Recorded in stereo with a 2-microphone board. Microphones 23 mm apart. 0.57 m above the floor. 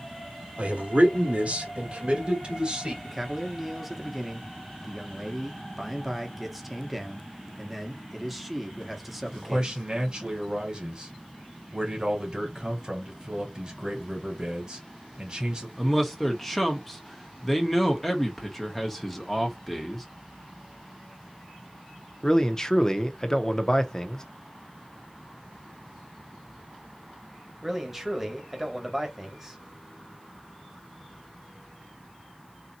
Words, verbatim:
I have written this and committed it to the sea. The cavalier kneels at the beginning. The young lady, by and by, gets tamed down, and then it is she who has to supplicate. The question naturally arises, where did all the dirt come from to fill up these great riverbeds and change them? Unless they're chumps, they know every pitcher has his off days. Really and truly, I don't want to buy things. Really and truly, I don't want to buy things.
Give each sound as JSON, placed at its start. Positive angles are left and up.
{"t": 0.6, "sound": "a man speaking", "side_deg": -55, "distance_m": 1.3}
{"t": 3.0, "sound": "a man speaking", "side_deg": 0, "distance_m": 1.0}
{"t": 9.3, "sound": "a man speaking", "side_deg": -30, "distance_m": 2.0}
{"t": 15.8, "sound": "a man speaking", "side_deg": 10, "distance_m": 0.9}
{"t": 22.2, "sound": "a man speaking", "side_deg": 25, "distance_m": 0.6}
{"t": 27.6, "sound": "a man speaking", "side_deg": -10, "distance_m": 1.4}